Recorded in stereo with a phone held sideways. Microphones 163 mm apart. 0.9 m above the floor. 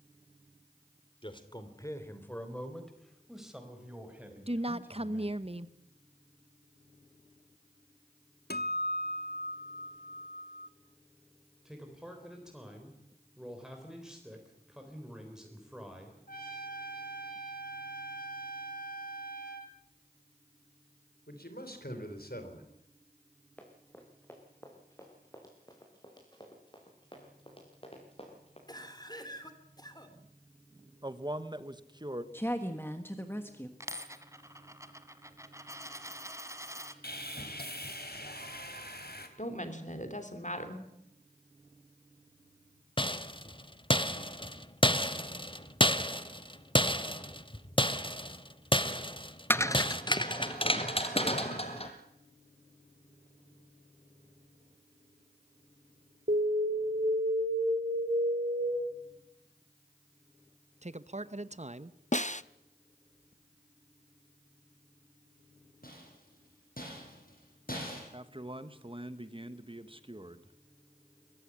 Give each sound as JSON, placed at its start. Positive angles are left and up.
{"t": 1.2, "sound": "a man speaking", "side_deg": 30, "distance_m": 2.5}
{"t": 4.5, "sound": "a woman speaking", "side_deg": -40, "distance_m": 1.0}
{"t": 8.5, "sound": "a guitar", "side_deg": 75, "distance_m": 0.9}
{"t": 11.7, "sound": "a man speaking", "side_deg": -5, "distance_m": 3.5}
{"t": 16.3, "sound": "a trumpet", "side_deg": 60, "distance_m": 3.0}
{"t": 21.3, "sound": "a man speaking", "side_deg": 70, "distance_m": 3.5}
{"t": 23.6, "sound": "running footsteps", "side_deg": 10, "distance_m": 4.5}
{"t": 28.7, "sound": "a cough", "side_deg": 25, "distance_m": 3.0}
{"t": 31.0, "sound": "a man speaking", "side_deg": -25, "distance_m": 1.1}
{"t": 32.3, "sound": "a woman speaking", "side_deg": 15, "distance_m": 1.4}
{"t": 33.8, "sound": "a dropped coin", "side_deg": -15, "distance_m": 1.4}
{"t": 37.0, "sound": "sawing", "side_deg": 75, "distance_m": 2.5}
{"t": 39.4, "sound": "a woman speaking", "side_deg": 50, "distance_m": 3.0}
{"t": 43.0, "sound": "a rattle", "side_deg": 30, "distance_m": 0.8}
{"t": 49.5, "sound": "footsteps", "side_deg": 15, "distance_m": 0.9}
{"t": 56.3, "sound": "an alarm", "side_deg": -65, "distance_m": 3.5}
{"t": 60.8, "sound": "a man speaking", "side_deg": -45, "distance_m": 0.8}
{"t": 62.1, "sound": "a snare drum", "side_deg": 50, "distance_m": 0.5}
{"t": 65.8, "sound": "a rattle", "side_deg": 60, "distance_m": 8.0}
{"t": 68.1, "sound": "a man speaking", "side_deg": -35, "distance_m": 1.1}